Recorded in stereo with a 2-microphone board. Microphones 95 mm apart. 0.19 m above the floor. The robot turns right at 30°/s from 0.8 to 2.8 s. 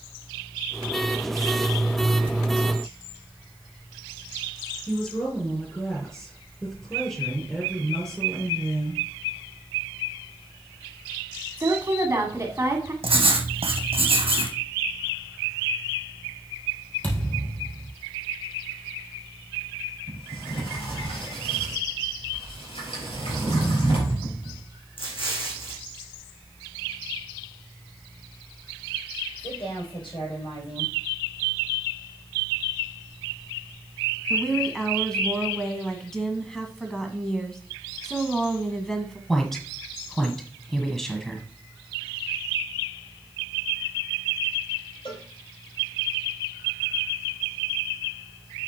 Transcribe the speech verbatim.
He was rolling on the grass, with pleasure in every muscle and limb. So it came about that at five past... Sit down, said Sheridan, rising. The weary hours wore away like dim, half-forgotten years, so long and eventful. Quite, quite, he reassured her.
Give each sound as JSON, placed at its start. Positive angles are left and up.
{"t": 4.9, "sound": "a woman speaking", "side_deg": 10, "distance_m": 5.0}
{"t": 11.6, "sound": "a woman speaking", "side_deg": -30, "distance_m": 1.7}
{"t": 13.0, "sound": "writing", "side_deg": -75, "distance_m": 1.6}
{"t": 17.0, "sound": "a thud", "side_deg": 15, "distance_m": 3.0}
{"t": 20.1, "sound": "a sliding door", "side_deg": 70, "distance_m": 5.0}
{"t": 25.0, "sound": "an explosion", "side_deg": 70, "distance_m": 2.5}
{"t": 29.4, "sound": "a woman speaking", "side_deg": 60, "distance_m": 6.0}
{"t": 34.3, "sound": "a woman speaking", "side_deg": 5, "distance_m": 1.5}
{"t": 39.3, "sound": "a woman speaking", "side_deg": 5, "distance_m": 1.1}
{"t": 45.0, "sound": "a cowbell", "side_deg": 65, "distance_m": 5.0}